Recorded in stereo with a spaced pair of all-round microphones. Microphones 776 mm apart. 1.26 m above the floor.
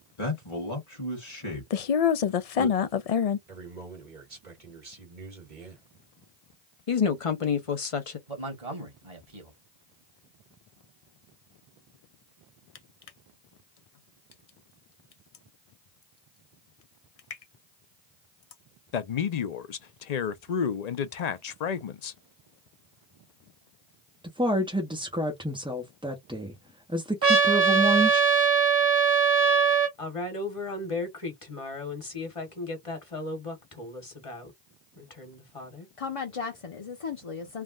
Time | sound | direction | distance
0.2 | a man speaking | 40° left (ahead or behind) | 1.2 m
1.7 | a woman speaking | 55° left (ahead or behind) | 0.5 m
3.5 | a man speaking | 75° right (ahead or behind) | 1.5 m
6.9 | a woman speaking | 45° left (ahead or behind) | 0.8 m
8.3 | a man speaking | 50° right (ahead or behind) | 1.4 m
12.8 | crushing | 50° left (ahead or behind) | 0.6 m
18.9 | a man speaking | 60° left (ahead or behind) | 0.6 m
24.2 | a woman speaking | 5° right (ahead or behind) | 0.6 m
27.2 | a trumpet | 35° right (ahead or behind) | 0.8 m
30.0 | a woman speaking | 45° left (ahead or behind) | 1.5 m
36.0 | a woman speaking | 45° left (ahead or behind) | 0.8 m